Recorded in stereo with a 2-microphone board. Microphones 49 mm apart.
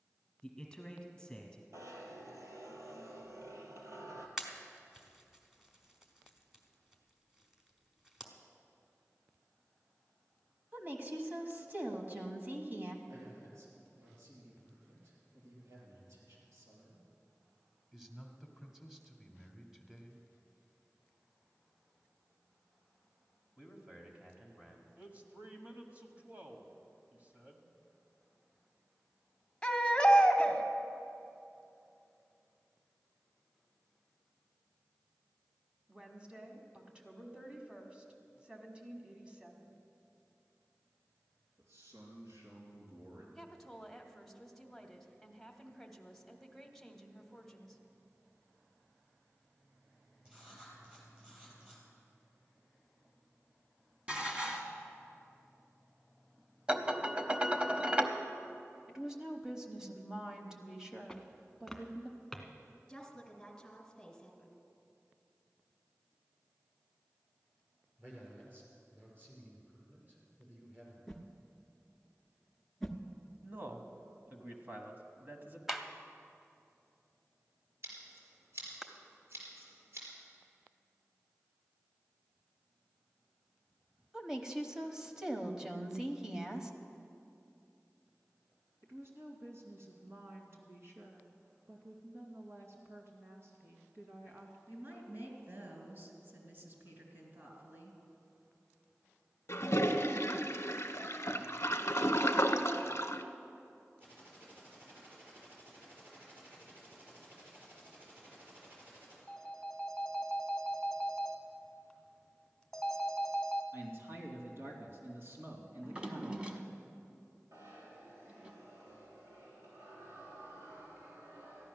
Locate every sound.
0.4 s a man speaking: 15° left (ahead or behind), 1.4 m
1.7 s a zipper: 75° right (ahead or behind), 1.4 m
4.4 s a pop: 5° right (ahead or behind), 1.3 m
10.7 s a woman speaking: 40° right (ahead or behind), 1.3 m
13.1 s a man speaking: 75° right (ahead or behind), 5 m
17.9 s a man speaking: 5° right (ahead or behind), 1.4 m
23.6 s a man speaking: 20° right (ahead or behind), 1.6 m
25.0 s a man speaking: 30° right (ahead or behind), 1.4 m
29.6 s a baby crying: 15° left (ahead or behind), 0.9 m
35.9 s a woman speaking: 20° right (ahead or behind), 1.5 m
41.6 s a man speaking: 70° right (ahead or behind), 4 m
43.4 s a woman speaking: 5° left (ahead or behind), 1.0 m
50.2 s writing: 20° right (ahead or behind), 3.5 m
54.1 s dishes clattering: 25° right (ahead or behind), 1.6 m
56.7 s dishes clattering: 20° right (ahead or behind), 0.8 m
58.9 s a woman speaking: 15° right (ahead or behind), 0.9 m
61.1 s footsteps: 5° left (ahead or behind), 1.6 m; by 62.5 s 5° right (ahead or behind), 2.5 m
62.9 s a woman speaking: 10° left (ahead or behind), 1.8 m
68.0 s a man speaking: 30° right (ahead or behind), 4.5 m
71.1 s a whoosh: 5° right (ahead or behind), 1.1 m
73.4 s a man speaking: 40° right (ahead or behind), 1.2 m
75.7 s a clap: 5° right (ahead or behind), 0.8 m
77.8 s scissors: 65° right (ahead or behind), 4 m
84.1 s a woman speaking: 15° right (ahead or behind), 0.9 m
88.8 s a woman speaking: 55° right (ahead or behind), 2 m
94.7 s a woman speaking: 45° right (ahead or behind), 3 m
99.5 s a toilet flushing: 60° left (ahead or behind), 0.7 m
104.0 s typing on a keyboard: 35° right (ahead or behind), 5 m
109.3 s a phone ringing: 10° left (ahead or behind), 1.3 m
113.7 s a man speaking: 50° right (ahead or behind), 2.5 m
115.8 s a drawer: 20° right (ahead or behind), 1.0 m
117.5 s a zipper: 80° right, 5 m